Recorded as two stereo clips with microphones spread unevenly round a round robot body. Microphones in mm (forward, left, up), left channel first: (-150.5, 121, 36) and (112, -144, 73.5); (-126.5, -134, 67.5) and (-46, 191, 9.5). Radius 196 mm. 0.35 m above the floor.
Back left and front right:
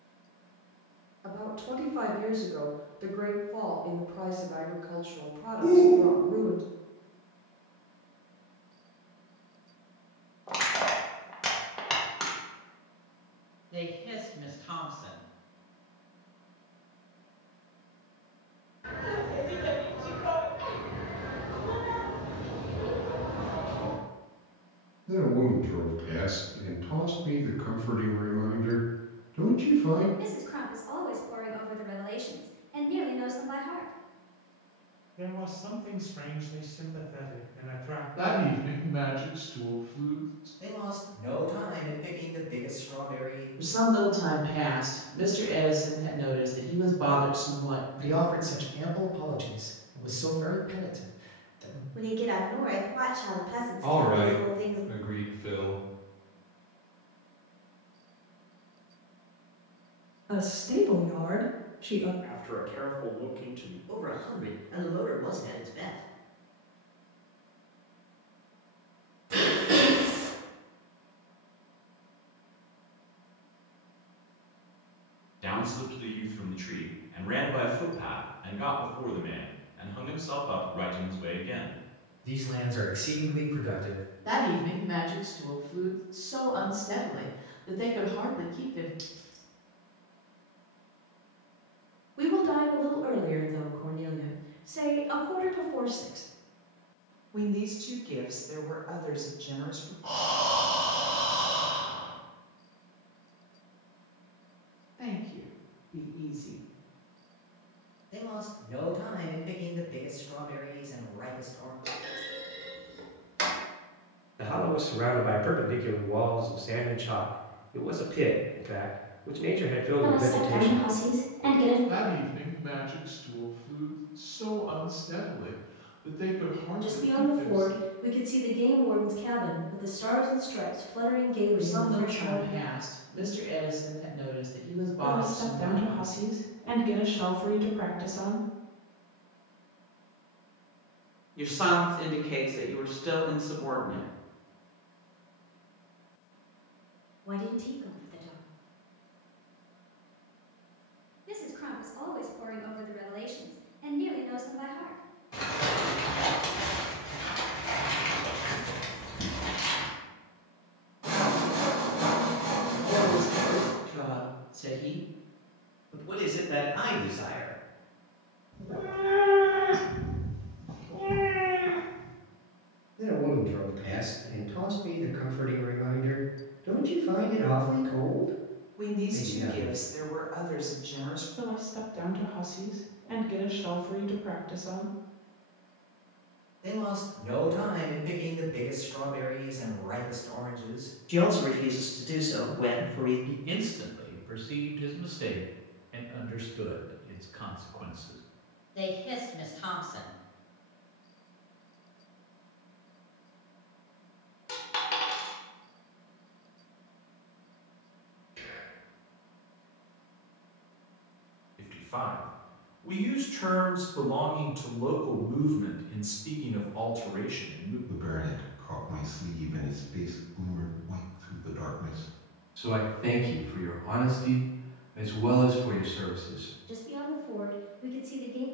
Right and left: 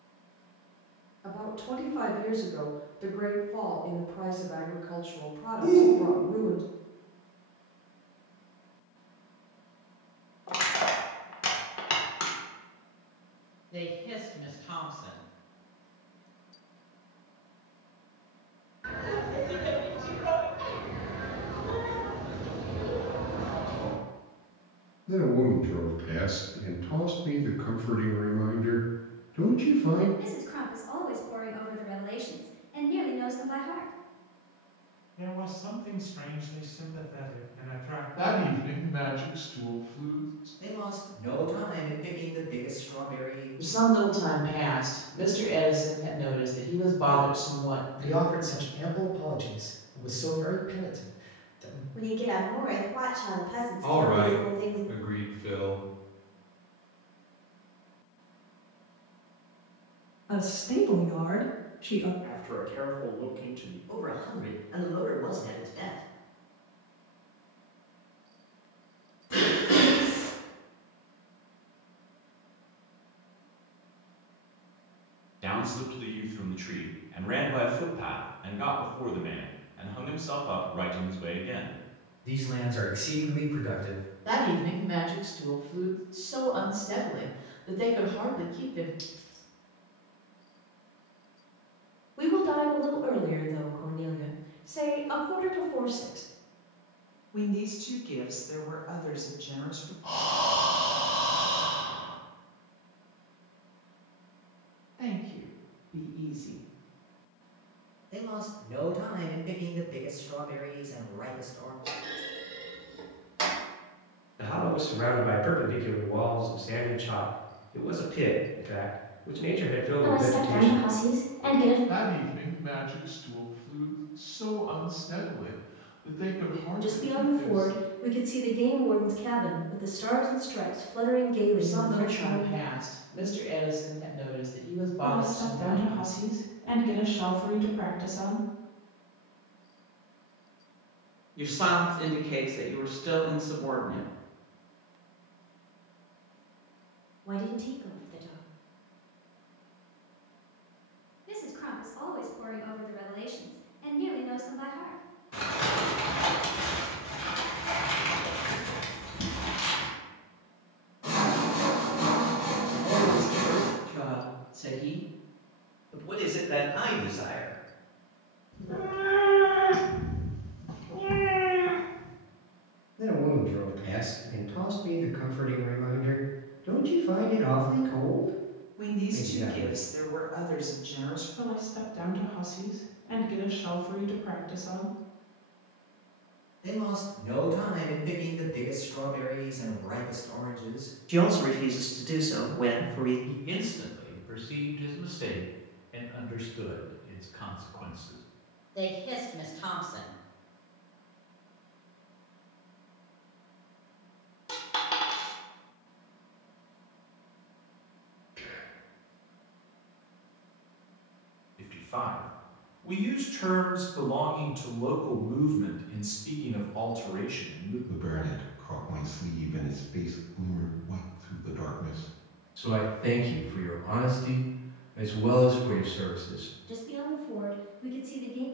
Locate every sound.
1.2 s a woman speaking: 5° left, 0.8 m
5.6 s a shout: 65° left, 0.8 m
10.5 s crushing: 145° right, 0.7 m
13.7 s a woman speaking: 30° right, 1.6 m
18.8 s laughter: 75° left, 1.3 m
25.1 s a man speaking: 95° right, 1.9 m
30.2 s a woman speaking: 80° right, 1.3 m
35.2 s a man speaking: 105° right, 1.9 m
38.2 s a woman speaking: 140° right, 1.4 m
40.6 s a man speaking: 130° right, 1.6 m
43.6 s a woman speaking: 50° right, 1.0 m
48.0 s a man speaking: 65° right, 1.2 m
52.0 s a woman speaking: 10° right, 0.8 m
53.8 s a man speaking: 155° right, 1.3 m
60.3 s a woman speaking: 100° right, 0.9 m
62.2 s a man speaking: 65° left, 0.9 m
63.9 s a man speaking: 60° right, 1.8 m
69.3 s throat clearing: 65° right, 1.2 m
75.4 s a man speaking: 145° left, 1.5 m
82.2 s a man speaking: 55° right, 1.3 m
84.2 s a woman speaking: 35° left, 1.3 m
89.0 s a clink: 100° right, 1.4 m
92.2 s a woman speaking: 10° right, 1.0 m
97.3 s a woman speaking: 125° right, 0.9 m
100.0 s breathing: 90° right, 1.3 m
105.0 s a woman speaking: 80° left, 0.9 m
108.1 s a man speaking: 105° left, 1.1 m
111.8 s a clunk: 15° left, 0.7 m
114.4 s a man speaking: 75° right, 0.8 m
120.0 s a woman speaking: 85° right, 1.8 m
121.9 s a woman speaking: 85° right, 1.3 m
126.8 s a woman speaking: 75° left, 1.5 m
131.6 s a woman speaking: 35° right, 0.9 m
135.0 s a woman speaking: 30° right, 1.6 m
141.4 s a woman speaking: 50° left, 0.9 m
147.2 s a woman speaking: 155° left, 1.3 m
151.3 s a woman speaking: 100° right, 0.9 m
155.3 s crumpling: 150° right, 1.3 m
161.0 s sawing: 105° right, 1.8 m
162.8 s a woman speaking: 65° right, 1.6 m
165.9 s a man speaking: straight behind, 1.6 m
168.5 s a cat meowing: 115° right, 0.5 m
173.0 s a man speaking: 60° right, 2.0 m
178.8 s a woman speaking: 70° right, 1.8 m
181.4 s a woman speaking: 140° right, 1.1 m
186.6 s a man speaking: 85° right, 1.5 m
191.1 s a man speaking: 135° left, 0.8 m
193.3 s a man speaking: 45° right, 1.0 m
198.8 s a woman speaking: 170° left, 1.1 m
204.5 s a dropped coin: 175° right, 0.7 m
208.4 s whispering: 20° left, 1.0 m
211.6 s a man speaking: 130° right, 1.7 m
217.9 s a man speaking: 90° right, 1.8 m
222.6 s a man speaking: 110° right, 1.5 m
226.7 s a woman speaking: 95° right, 1.6 m